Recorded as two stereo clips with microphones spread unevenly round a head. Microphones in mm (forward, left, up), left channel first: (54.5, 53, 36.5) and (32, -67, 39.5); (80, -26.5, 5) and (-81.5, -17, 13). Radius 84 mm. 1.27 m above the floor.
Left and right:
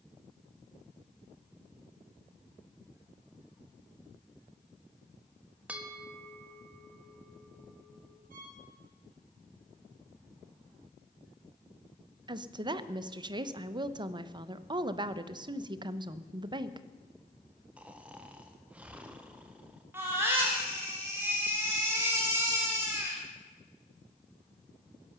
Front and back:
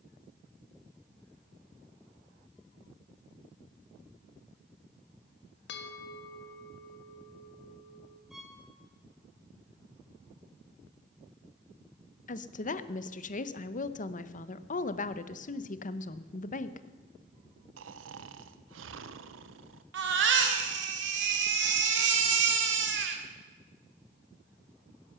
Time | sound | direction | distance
5.7 | a bell | 20° right | 1.5 m
8.3 | a violin | 95° right | 3 m
12.3 | a woman speaking | 45° right | 0.8 m
17.8 | snoring | 175° left | 0.8 m
19.9 | a baby crying | 175° right | 2 m